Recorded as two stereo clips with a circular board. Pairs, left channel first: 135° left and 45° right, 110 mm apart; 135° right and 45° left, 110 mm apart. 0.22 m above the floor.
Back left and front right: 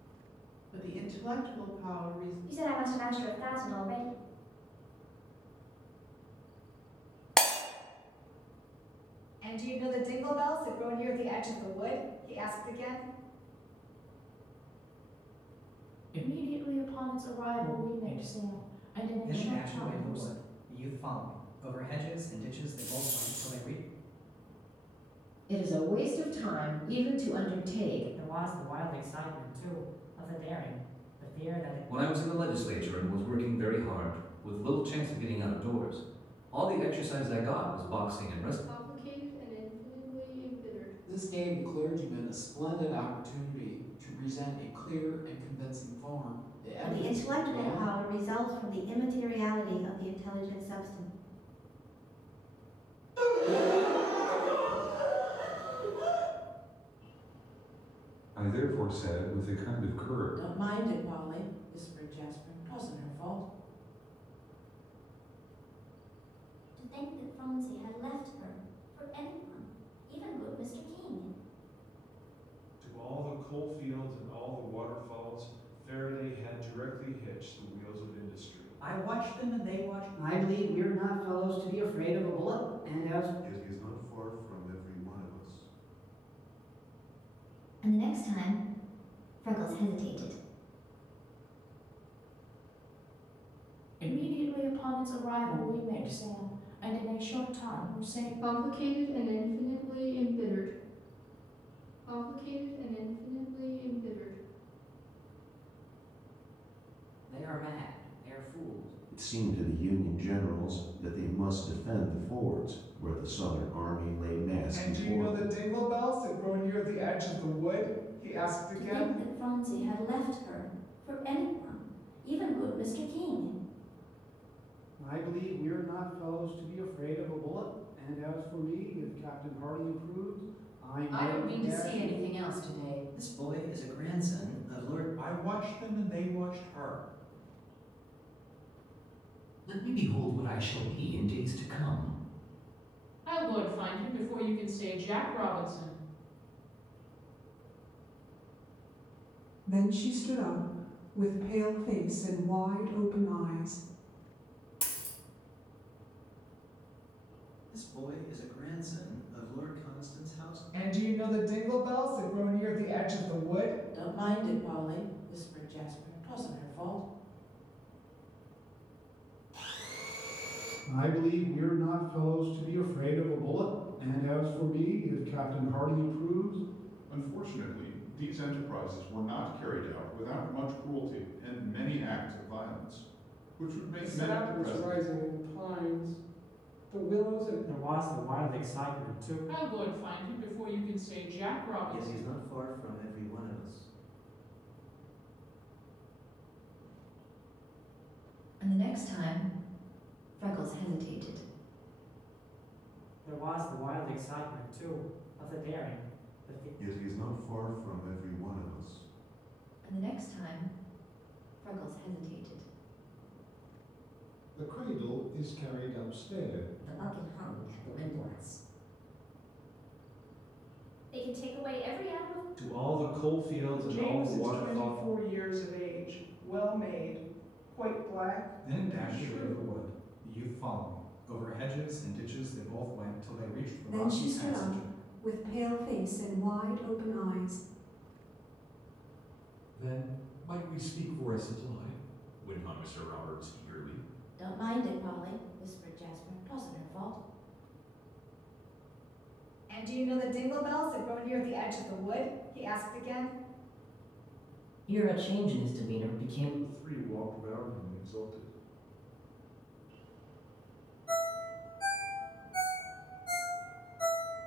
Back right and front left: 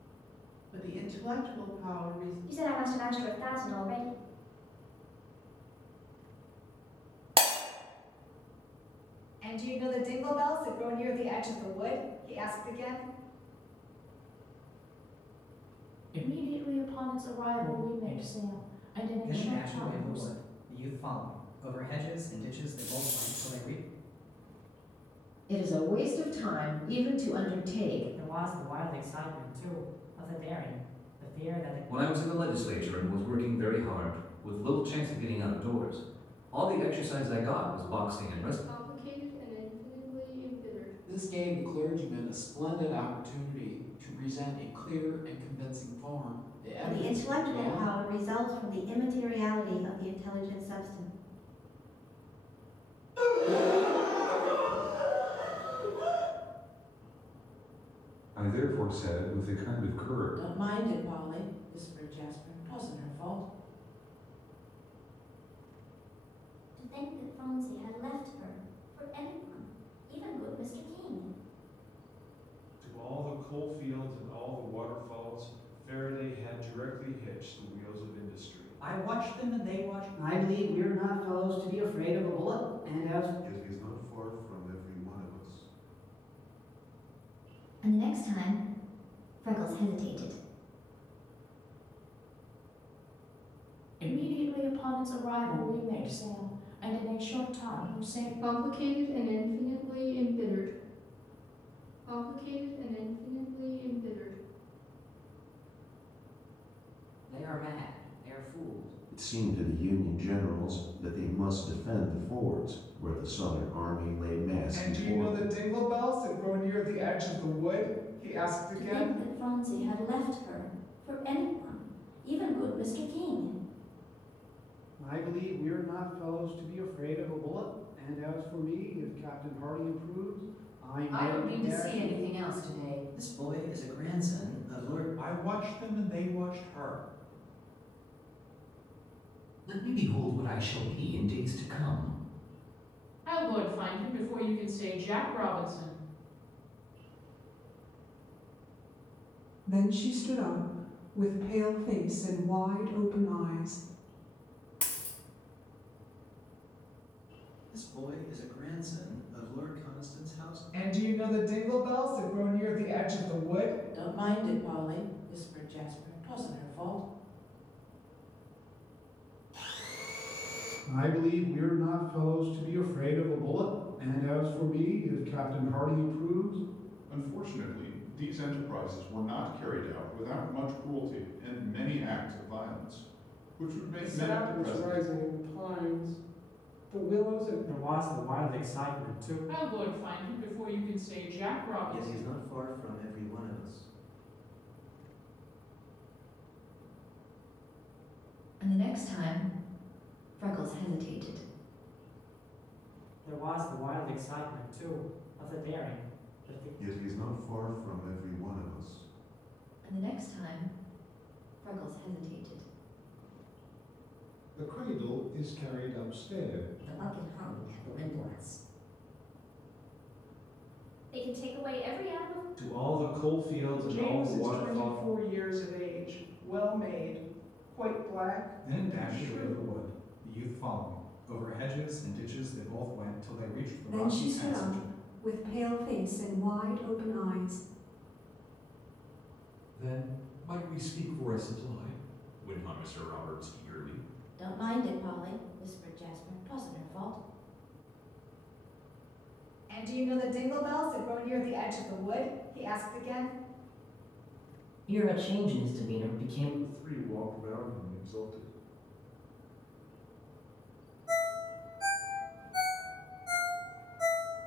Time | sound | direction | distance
0.7 | a woman speaking | 85° left | 1.8 m
2.5 | a woman speaking | 5° right | 1.4 m
7.4 | breaking glass | 50° left | 0.5 m
9.4 | a woman speaking | 135° left | 2.0 m
16.1 | a woman speaking | 65° left | 1.9 m
19.2 | a man speaking | 160° right | 1.6 m
22.8 | a rattle | 20° right | 1.0 m
25.5 | a woman speaking | 75° right | 1.1 m
28.1 | a man speaking | 25° left | 1.7 m
31.9 | a man speaking | 10° left | 1.0 m
38.7 | a woman speaking | 65° left | 2.0 m
41.1 | a woman speaking | 160° left | 1.3 m
46.8 | a woman speaking | 90° left | 1.7 m
53.2 | a gasp | 105° left | 1.9 m
58.4 | a man speaking | 40° left | 1.0 m
60.4 | a woman speaking | 170° left | 1.3 m
66.8 | a woman speaking | 90° left | 1.8 m
72.8 | a man speaking | 125° right | 1.6 m
78.8 | a man speaking | 25° right | 1.6 m
80.2 | a man speaking | 35° left | 1.5 m
83.4 | a man speaking | 35° left | 1.2 m
87.8 | a woman speaking | 70° left | 2.0 m
94.0 | a woman speaking | 150° left | 1.0 m
98.4 | a woman speaking | 70° left | 1.1 m
102.1 | a woman speaking | 90° left | 1.7 m
107.3 | a man speaking | 65° right | 1.4 m
109.1 | a man speaking | 10° left | 1.4 m
114.7 | a woman speaking | 160° left | 1.0 m
118.8 | a woman speaking | 170° right | 1.1 m
125.0 | a man speaking | 100° left | 1.0 m
131.1 | a woman speaking | 110° left | 1.5 m
133.2 | a man speaking | 95° left | 1.5 m
135.2 | a man speaking | 5° left | 1.0 m
139.7 | a man speaking | 85° left | 2.0 m
143.2 | a woman speaking | 120° left | 1.8 m
149.7 | a woman speaking | 100° left | 1.1 m
154.8 | a dropped coin | 150° left | 0.6 m
157.7 | a man speaking | 175° left | 1.2 m
160.7 | a woman speaking | 20° right | 1.6 m
163.9 | a woman speaking | 170° left | 1.2 m
169.5 | a blender | 70° left | 1.9 m
170.9 | a man speaking | 130° left | 1.9 m
177.1 | a man speaking | 175° left | 1.6 m
184.0 | a woman speaking | 25° right | 1.1 m
187.7 | a man speaking | 80° right | 1.5 m
189.5 | a woman speaking | 20° left | 0.9 m
191.9 | a man speaking | 155° left | 1.3 m
198.6 | a woman speaking | 25° right | 1.0 m
203.2 | a man speaking | 160° right | 1.1 m
206.8 | a man speaking | 15° left | 1.2 m
209.8 | a woman speaking | 60° left | 1.6 m
214.6 | a man speaking | 130° left | 1.4 m
216.8 | a man speaking | 25° left | 1.3 m
221.1 | a woman speaking | 15° left | 1.0 m
222.6 | a man speaking | 135° right | 1.7 m
223.9 | a woman speaking | 155° left | 1.2 m
228.6 | a man speaking | 150° right | 1.8 m
233.9 | a woman speaking | 155° left | 1.2 m
239.8 | a man speaking | 135° left | 1.9 m
244.4 | a woman speaking | 155° left | 1.1 m
249.7 | a woman speaking | 80° left | 1.2 m
254.9 | a man speaking | 135° left | 1.9 m
256.6 | a man speaking | 160° left | 1.4 m
261.1 | a ringtone | 90° left | 1.2 m